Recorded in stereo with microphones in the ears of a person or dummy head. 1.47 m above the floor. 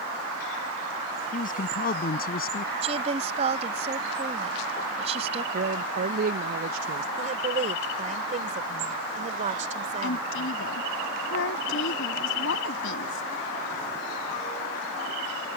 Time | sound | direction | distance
1.3 | a man speaking | 40° left (ahead or behind) | ?
2.8 | a woman speaking | 35° right (ahead or behind) | ?
5.5 | a woman speaking | 50° right (ahead or behind) | ?
7.2 | a woman speaking | 40° right (ahead or behind) | ?
10.0 | a woman speaking | 65° left (ahead or behind) | ?